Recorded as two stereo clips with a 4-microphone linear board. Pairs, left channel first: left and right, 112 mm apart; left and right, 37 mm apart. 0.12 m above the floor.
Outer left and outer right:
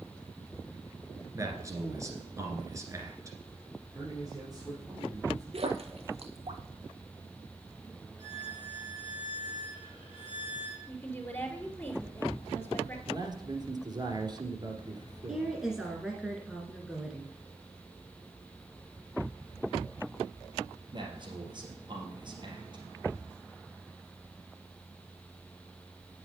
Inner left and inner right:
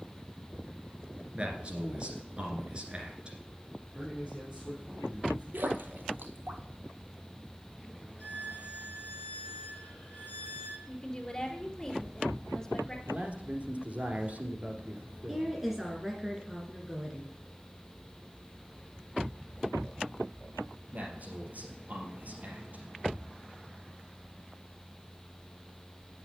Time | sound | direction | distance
1.4 | a man speaking | 30° right (ahead or behind) | 2 m
3.9 | a man speaking | centre (ahead or behind) | 4 m
5.5 | a splash | 70° right (ahead or behind) | 1.2 m
8.2 | a violin | 45° left (ahead or behind) | 2.5 m
10.9 | a woman speaking | 20° left (ahead or behind) | 2.0 m
13.1 | a man speaking | 40° right (ahead or behind) | 2 m
15.3 | a woman speaking | 5° right (ahead or behind) | 1.5 m
20.9 | a man speaking | 45° right (ahead or behind) | 3 m